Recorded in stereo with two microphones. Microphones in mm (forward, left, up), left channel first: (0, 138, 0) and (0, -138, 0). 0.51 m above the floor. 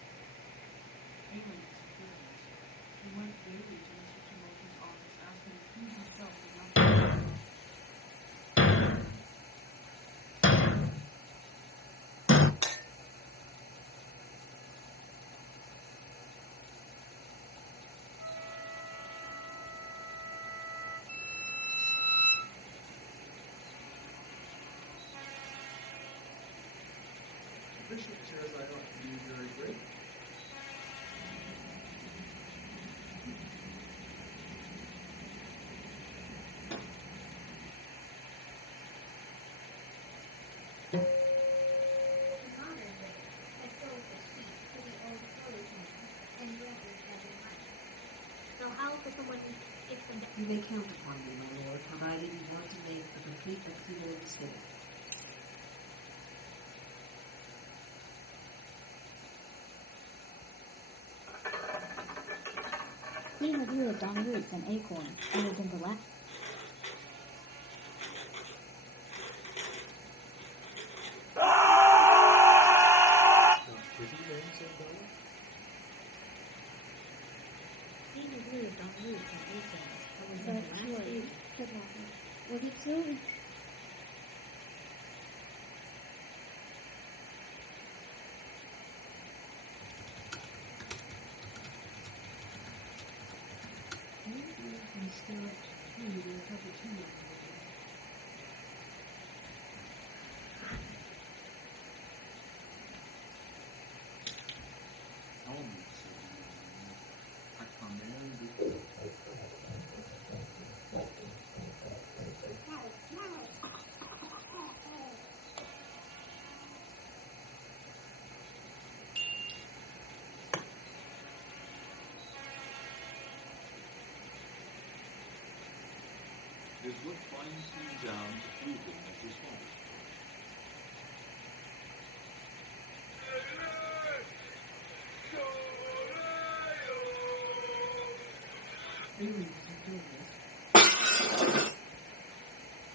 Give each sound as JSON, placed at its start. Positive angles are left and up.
{"t": 1.3, "sound": "a woman speaking", "side_deg": 20, "distance_m": 4.5}
{"t": 6.8, "sound": "a thud", "side_deg": 50, "distance_m": 0.5}
{"t": 12.6, "sound": "breaking glass", "side_deg": 85, "distance_m": 2.5}
{"t": 18.2, "sound": "a flute", "side_deg": 70, "distance_m": 2.5}
{"t": 21.1, "sound": "a violin", "side_deg": -60, "distance_m": 0.9}
{"t": 27.8, "sound": "a man speaking", "side_deg": 15, "distance_m": 5.5}
{"t": 31.0, "sound": "a crack", "side_deg": 10, "distance_m": 3.0}
{"t": 36.7, "sound": "a microwave", "side_deg": 10, "distance_m": 5.5}
{"t": 40.9, "sound": "a guitar", "side_deg": 40, "distance_m": 1.9}
{"t": 42.4, "sound": "a woman speaking", "side_deg": -35, "distance_m": 3.0}
{"t": 48.6, "sound": "a woman speaking", "side_deg": 50, "distance_m": 2.0}
{"t": 50.4, "sound": "a woman speaking", "side_deg": 65, "distance_m": 2.5}
{"t": 55.1, "sound": "a dropped coin", "side_deg": -30, "distance_m": 0.9}
{"t": 61.3, "sound": "a rattle", "side_deg": 10, "distance_m": 1.3}
{"t": 63.4, "sound": "a woman speaking", "side_deg": 15, "distance_m": 0.9}
{"t": 65.0, "sound": "cutlery clinking", "side_deg": 25, "distance_m": 2.5}
{"t": 71.4, "sound": "a scream", "side_deg": -10, "distance_m": 1.2}
{"t": 73.7, "sound": "a man speaking", "side_deg": 30, "distance_m": 1.8}
{"t": 78.1, "sound": "a woman speaking", "side_deg": 45, "distance_m": 1.4}
{"t": 80.4, "sound": "a woman speaking", "side_deg": 30, "distance_m": 1.2}
{"t": 83.3, "sound": "a chime", "side_deg": 60, "distance_m": 0.9}
{"t": 89.8, "sound": "typing on a keyboard", "side_deg": 0, "distance_m": 1.7}
{"t": 94.2, "sound": "a woman speaking", "side_deg": 15, "distance_m": 3.0}
{"t": 99.5, "sound": "a crack", "side_deg": 15, "distance_m": 5.5}
{"t": 105.5, "sound": "a man speaking", "side_deg": 15, "distance_m": 3.5}
{"t": 108.6, "sound": "scissors", "side_deg": 60, "distance_m": 2.5}
{"t": 112.7, "sound": "a cough", "side_deg": 5, "distance_m": 4.5}
{"t": 115.6, "sound": "a pop", "side_deg": 20, "distance_m": 1.7}
{"t": 119.2, "sound": "a chime", "side_deg": -20, "distance_m": 4.5}
{"t": 120.5, "sound": "chopping", "side_deg": 5, "distance_m": 1.5}
{"t": 126.8, "sound": "a man speaking", "side_deg": 0, "distance_m": 5.0}
{"t": 133.2, "sound": "singing", "side_deg": 40, "distance_m": 0.8}
{"t": 139.2, "sound": "a woman speaking", "side_deg": -5, "distance_m": 3.0}
{"t": 140.7, "sound": "breaking glass", "side_deg": 30, "distance_m": 2.5}